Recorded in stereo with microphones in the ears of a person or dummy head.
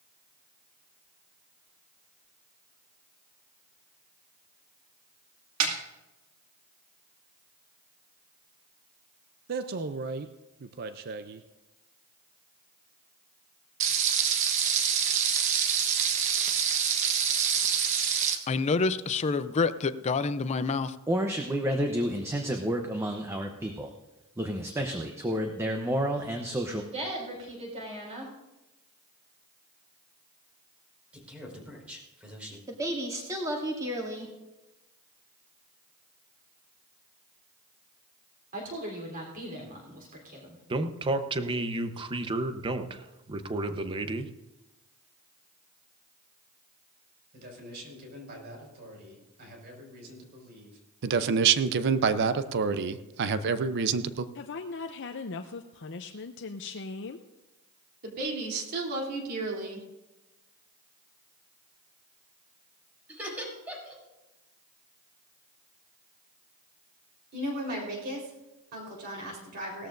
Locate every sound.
5.6 s a snare drum: 80° right, 2.5 m
9.5 s a man speaking: 50° right (ahead or behind), 0.6 m
13.8 s frying: 40° right (ahead or behind), 1.2 m
18.5 s a man speaking: 35° left (ahead or behind), 0.6 m
21.1 s a man speaking: 15° right (ahead or behind), 0.8 m
26.9 s a woman speaking: 30° right (ahead or behind), 5.5 m
31.1 s a man speaking: 5° right (ahead or behind), 4.5 m
32.7 s a woman speaking: 15° right (ahead or behind), 2 m
38.5 s a woman speaking: 45° right (ahead or behind), 3.5 m
40.7 s a man speaking: 25° right (ahead or behind), 0.9 m
47.3 s a man speaking: 55° right (ahead or behind), 6 m
51.0 s a man speaking: 60° right (ahead or behind), 0.8 m
54.4 s a woman speaking: 55° left (ahead or behind), 0.6 m
58.0 s a woman speaking: 50° right (ahead or behind), 3 m
63.1 s laughter: 10° right (ahead or behind), 7 m
67.3 s a woman speaking: 50° right (ahead or behind), 4 m